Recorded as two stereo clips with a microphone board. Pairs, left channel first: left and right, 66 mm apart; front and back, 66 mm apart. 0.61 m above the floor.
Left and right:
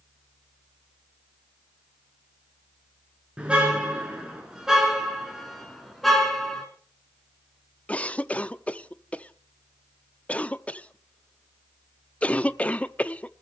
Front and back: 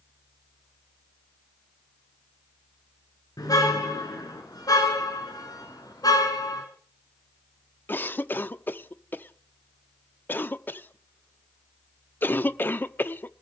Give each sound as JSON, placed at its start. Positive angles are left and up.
{"t": 3.4, "sound": "a car horn", "azimuth_deg": -15, "distance_m": 5.0}
{"t": 7.9, "sound": "a cough", "azimuth_deg": 35, "distance_m": 0.8}